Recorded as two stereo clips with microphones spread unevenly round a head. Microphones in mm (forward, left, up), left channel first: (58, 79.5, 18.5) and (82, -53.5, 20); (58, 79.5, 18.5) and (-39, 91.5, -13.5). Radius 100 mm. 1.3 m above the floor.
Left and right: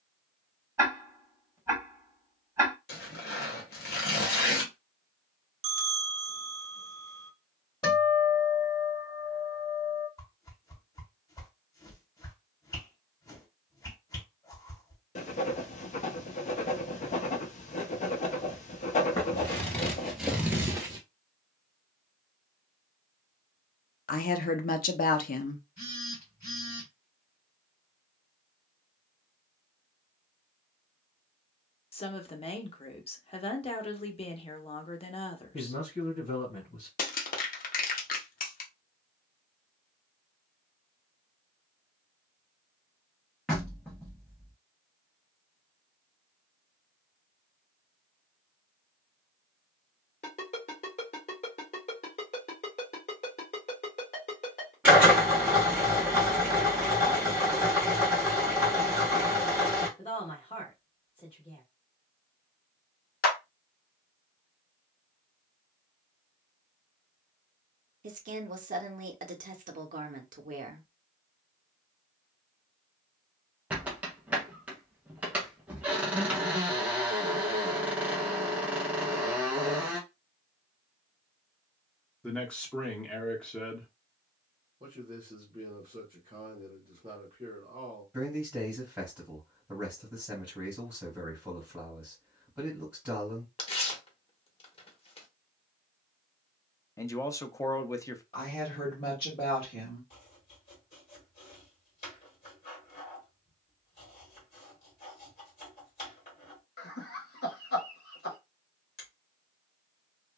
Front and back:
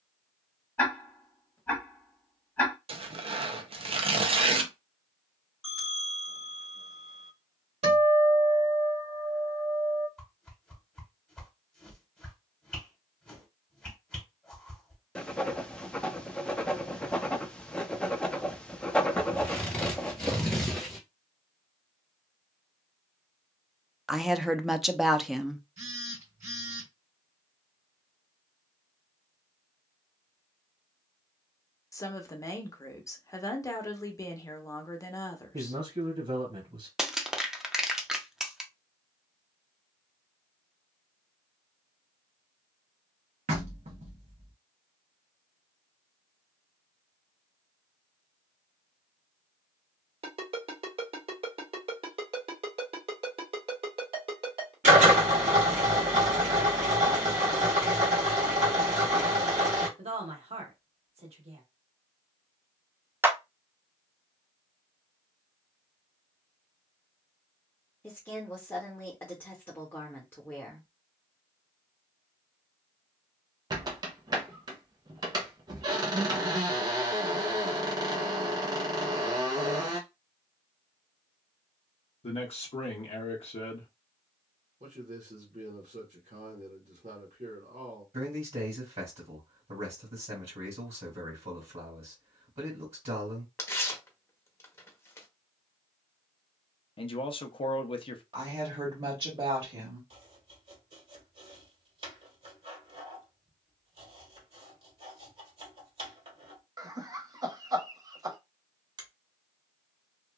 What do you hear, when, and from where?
0.8 s ticking: 25° right, 1.3 m
2.9 s tearing paper: 140° left, 0.6 m
5.6 s a bell: 75° right, 0.6 m
7.8 s a guitar: 170° left, 1.6 m
10.2 s a whoosh: 50° left, 1.4 m
15.2 s writing: 70° left, 0.6 m
19.2 s footsteps: 45° left, 1.8 m; by 21.0 s 60° right, 1.4 m
24.1 s a woman speaking: 90° left, 0.6 m
25.8 s a phone buzzing: 160° right, 1.8 m
31.9 s a woman speaking: 50° left, 0.9 m
35.5 s a man speaking: 150° left, 1.7 m
37.0 s crushing: 85° left, 0.7 m
43.5 s knocking: 175° right, 0.9 m
50.2 s a ringtone: 150° left, 1.5 m
54.8 s a drill: 160° right, 1.3 m
60.0 s a woman speaking: 165° left, 1.3 m
63.2 s a clap: 105° left, 0.8 m
68.0 s a woman speaking: 95° right, 0.7 m
73.7 s a squeak: 145° right, 0.5 m
82.2 s a man speaking: 20° left, 0.7 m
84.8 s a man speaking: 145° right, 1.0 m
88.1 s a man speaking: 160° right, 1.7 m
93.6 s tearing paper: 55° left, 1.0 m
97.0 s a man speaking: 30° left, 0.6 m
98.3 s a woman speaking: 160° left, 1.3 m
100.1 s chopping: 145° left, 1.7 m
106.8 s laughter: 120° left, 1.2 m
109.0 s a finger snap: 140° left, 1.6 m